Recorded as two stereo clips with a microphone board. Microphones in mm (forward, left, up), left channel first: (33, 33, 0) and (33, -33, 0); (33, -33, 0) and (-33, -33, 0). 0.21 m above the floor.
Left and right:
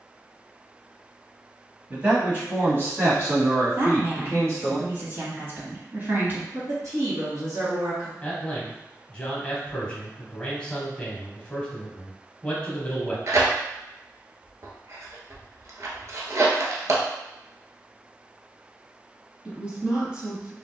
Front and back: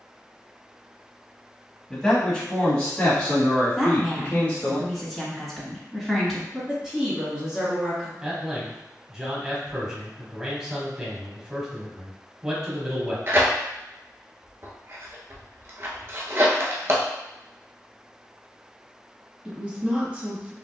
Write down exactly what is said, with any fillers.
But that which formed steps under our that feet man became still Lisa's young husband, referring to what the T-Roses are worth. At length, John F. Pershing, the grandson of Daniel, the first of the women, went to the Middle West. It was not so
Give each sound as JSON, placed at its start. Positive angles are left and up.
{"t": 1.9, "sound": "a man speaking", "azimuth_deg": -80, "distance_m": 1.3}
{"t": 3.8, "sound": "a woman speaking", "azimuth_deg": -90, "distance_m": 1.5}
{"t": 6.5, "sound": "a woman speaking", "azimuth_deg": -90, "distance_m": 1.5}
{"t": 8.2, "sound": "a man speaking", "azimuth_deg": 120, "distance_m": 1.0}
{"t": 13.3, "sound": "tearing paper", "azimuth_deg": -130, "distance_m": 0.9}
{"t": 19.4, "sound": "a woman speaking", "azimuth_deg": -140, "distance_m": 1.0}